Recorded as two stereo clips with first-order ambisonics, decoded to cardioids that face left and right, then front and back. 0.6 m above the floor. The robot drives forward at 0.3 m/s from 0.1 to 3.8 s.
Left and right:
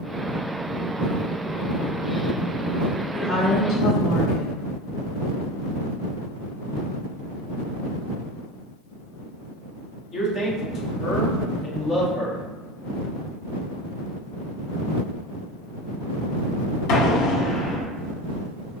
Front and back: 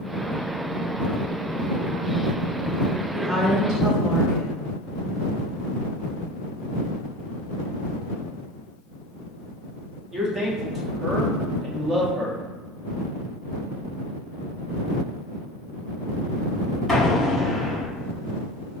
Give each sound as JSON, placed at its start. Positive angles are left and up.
{"t": 3.1, "sound": "a woman speaking", "azimuth_deg": 105, "distance_m": 0.6}
{"t": 10.1, "sound": "a man speaking", "azimuth_deg": 140, "distance_m": 0.6}
{"t": 16.9, "sound": "an explosion", "azimuth_deg": 85, "distance_m": 0.9}